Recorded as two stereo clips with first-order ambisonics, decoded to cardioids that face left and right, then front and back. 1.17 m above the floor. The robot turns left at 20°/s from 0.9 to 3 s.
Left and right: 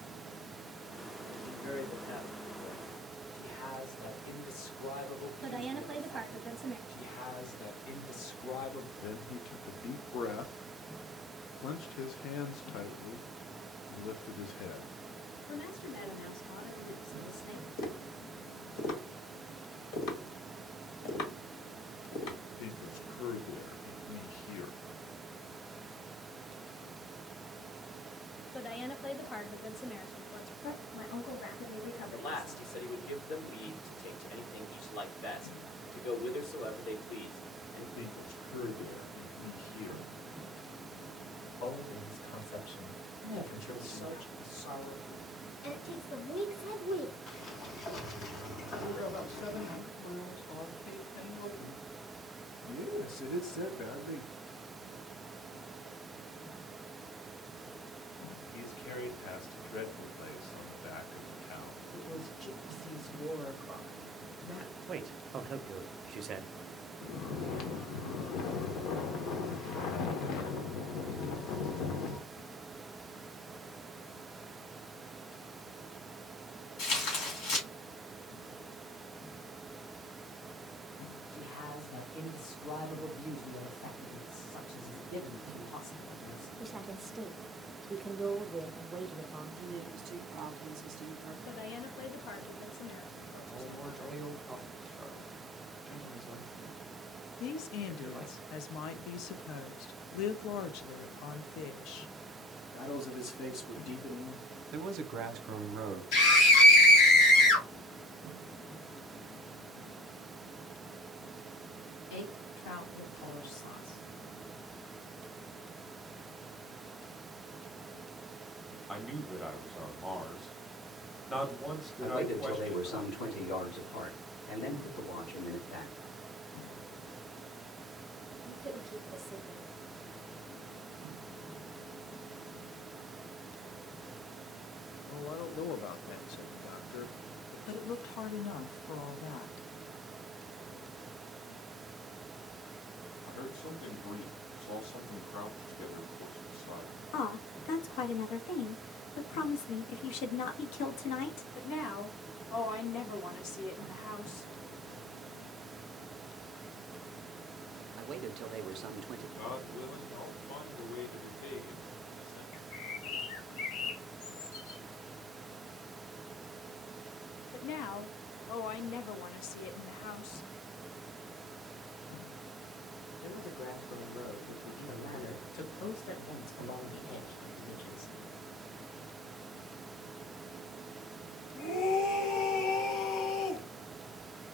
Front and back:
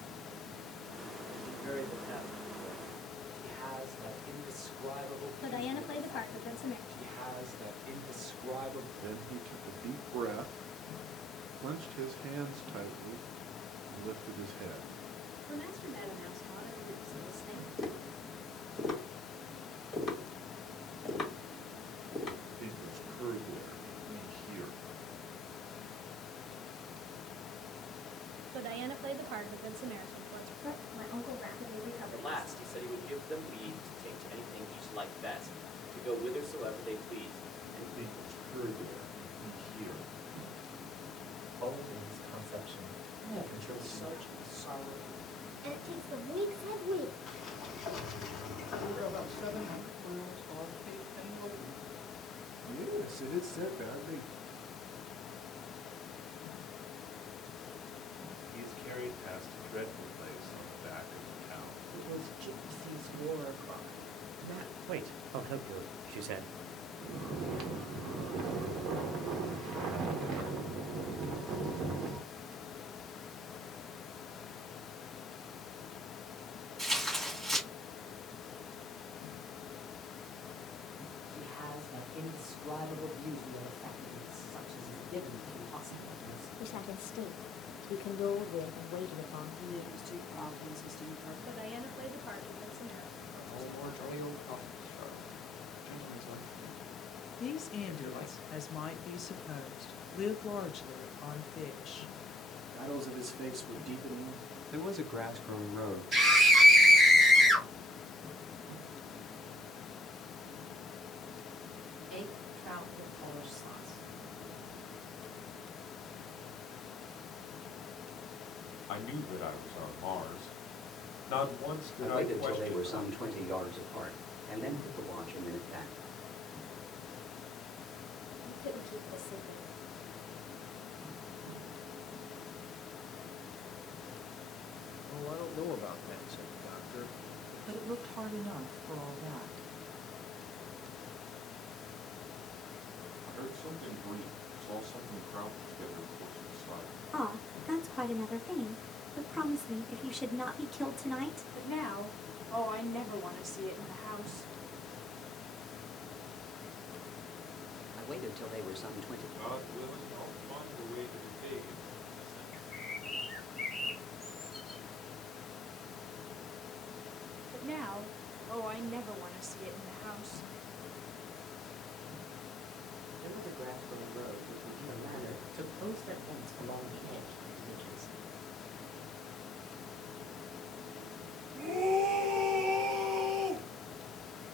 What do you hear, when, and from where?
1.3 s a man speaking: 145° left, 2.5 m; by 2.9 s 115° left, 2.5 m
3.3 s a man speaking: 105° left, 3.5 m
5.4 s a woman speaking: 15° right, 0.9 m
6.9 s a man speaking: 120° left, 1.7 m
9.0 s a man speaking: 135° left, 0.6 m
15.5 s a woman speaking: 115° left, 3 m
17.8 s tapping: 70° left, 1.5 m
22.6 s a man speaking: 120° left, 0.8 m
28.5 s a woman speaking: 160° left, 0.7 m
30.6 s a woman speaking: 85° left, 2 m
32.1 s a man speaking: 95° left, 2 m
38.0 s a man speaking: 95° left, 1.6 m
41.6 s a man speaking: 95° left, 3.5 m
43.2 s a woman speaking: 105° left, 3 m
45.6 s a woman speaking: 125° left, 1.5 m
47.3 s a sliding door: 45° left, 1.0 m
48.8 s a man speaking: 90° left, 2.5 m
52.6 s a man speaking: 130° left, 1.5 m
58.5 s a man speaking: 80° left, 1.9 m
61.9 s a woman speaking: 170° left, 0.7 m
64.9 s a man speaking: 150° right, 0.5 m
67.0 s snoring: 130° left, 0.8 m
76.8 s tearing paper: 100° left, 2.5 m
81.3 s a man speaking: 75° left, 1.8 m
86.6 s a woman speaking: 10° right, 0.5 m
89.6 s a woman speaking: 70° right, 0.8 m
91.5 s a woman speaking: 95° left, 1.1 m
93.5 s a man speaking: 5° left, 0.9 m
97.4 s a woman speaking: 60° left, 0.6 m
102.7 s a man speaking: 125° left, 2 m
104.7 s a man speaking: 105° right, 0.8 m
106.1 s a scream: 110° left, 3 m
112.1 s a woman speaking: 110° left, 2.5 m
118.9 s a man speaking: 5° left, 1.1 m
122.0 s a man speaking: 110° left, 3 m
128.4 s a woman speaking: 5° right, 1.0 m
135.1 s a man speaking: 55° left, 0.5 m
137.7 s a woman speaking: 115° left, 0.6 m
143.2 s a man speaking: 125° left, 2.5 m
147.1 s a woman speaking: 85° left, 1.1 m
151.6 s a woman speaking: 115° left, 1.9 m
158.0 s a man speaking: 85° right, 0.5 m
159.4 s a man speaking: 120° left, 1.3 m
162.5 s a bird: 85° left, 0.9 m
167.5 s a woman speaking: 100° left, 0.5 m
173.2 s a man speaking: 120° left, 1.0 m
174.8 s a man speaking: 120° left, 1.6 m
181.6 s a scream: 130° left, 1.8 m